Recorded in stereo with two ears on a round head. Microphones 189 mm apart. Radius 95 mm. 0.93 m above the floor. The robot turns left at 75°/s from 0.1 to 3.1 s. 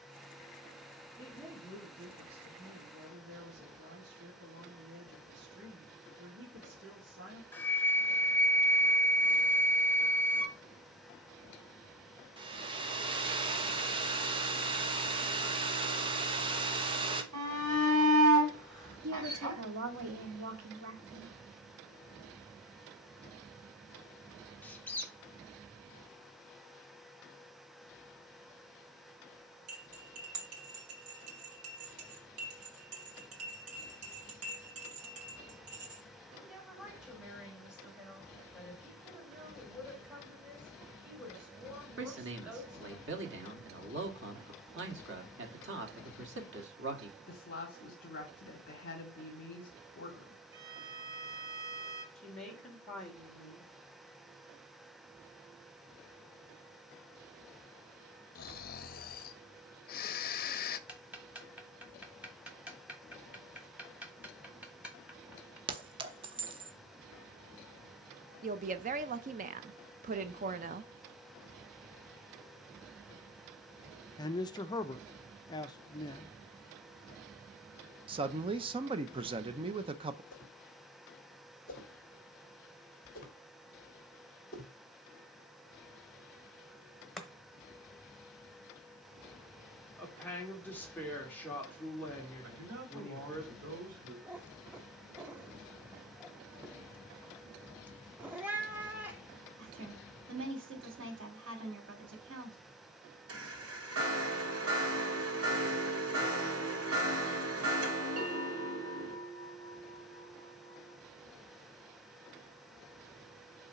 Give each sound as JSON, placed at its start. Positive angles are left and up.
{"t": 1.2, "sound": "a woman speaking", "azimuth_deg": 20, "distance_m": 2.5}
{"t": 7.5, "sound": "a flute", "side_deg": 10, "distance_m": 0.8}
{"t": 12.4, "sound": "a hair dryer", "side_deg": -25, "distance_m": 0.9}
{"t": 17.3, "sound": "a shout", "side_deg": -80, "distance_m": 3.5}
{"t": 19.0, "sound": "a woman speaking", "side_deg": -75, "distance_m": 1.9}
{"t": 24.6, "sound": "a squeak", "side_deg": 10, "distance_m": 0.9}
{"t": 29.7, "sound": "cutlery clinking", "side_deg": -85, "distance_m": 2.5}
{"t": 36.3, "sound": "a woman speaking", "side_deg": -5, "distance_m": 4.0}
{"t": 42.0, "sound": "a man speaking", "side_deg": -60, "distance_m": 1.7}
{"t": 47.3, "sound": "a woman speaking", "side_deg": 50, "distance_m": 2.0}
{"t": 50.5, "sound": "a violin", "side_deg": -65, "distance_m": 1.6}
{"t": 52.1, "sound": "a woman speaking", "side_deg": 5, "distance_m": 3.0}
{"t": 58.4, "sound": "snoring", "side_deg": 45, "distance_m": 0.6}
{"t": 60.9, "sound": "ticking", "side_deg": -5, "distance_m": 1.0}
{"t": 65.7, "sound": "a clink", "side_deg": -25, "distance_m": 0.7}
{"t": 68.4, "sound": "a woman speaking", "side_deg": -40, "distance_m": 0.6}
{"t": 74.2, "sound": "a man speaking", "side_deg": 20, "distance_m": 0.5}
{"t": 78.1, "sound": "a man speaking", "side_deg": -25, "distance_m": 0.6}
{"t": 80.3, "sound": "a whoosh", "side_deg": 45, "distance_m": 1.8}
{"t": 87.2, "sound": "chopping", "side_deg": 0, "distance_m": 0.9}
{"t": 90.0, "sound": "a woman speaking", "side_deg": 10, "distance_m": 2.0}
{"t": 92.4, "sound": "a man speaking", "side_deg": -80, "distance_m": 3.5}
{"t": 94.2, "sound": "a cat meowing", "side_deg": -10, "distance_m": 0.9}
{"t": 99.6, "sound": "a woman speaking", "side_deg": -60, "distance_m": 2.5}
{"t": 103.3, "sound": "a chime", "side_deg": -80, "distance_m": 3.0}
{"t": 108.2, "sound": "a bell", "side_deg": -80, "distance_m": 3.5}